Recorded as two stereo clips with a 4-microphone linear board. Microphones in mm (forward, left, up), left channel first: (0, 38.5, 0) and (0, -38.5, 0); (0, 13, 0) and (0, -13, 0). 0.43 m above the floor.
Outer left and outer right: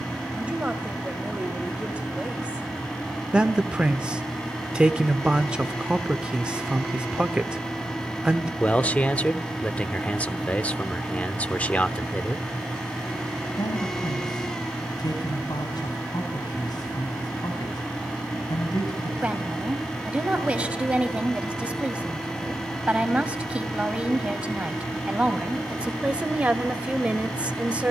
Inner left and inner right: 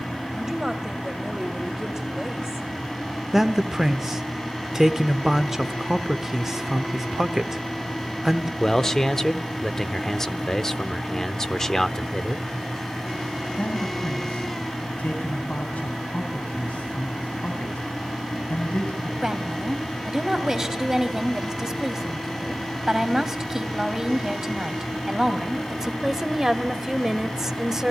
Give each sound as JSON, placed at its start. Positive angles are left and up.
{"t": 0.3, "sound": "a woman speaking", "side_deg": -15, "distance_m": 2.0}
{"t": 3.3, "sound": "a man speaking", "side_deg": -15, "distance_m": 0.8}
{"t": 8.6, "sound": "a man speaking", "side_deg": 20, "distance_m": 0.8}
{"t": 13.6, "sound": "a man speaking", "side_deg": 70, "distance_m": 3.5}
{"t": 19.2, "sound": "a woman speaking", "side_deg": -15, "distance_m": 2.0}
{"t": 26.0, "sound": "a woman speaking", "side_deg": -15, "distance_m": 1.4}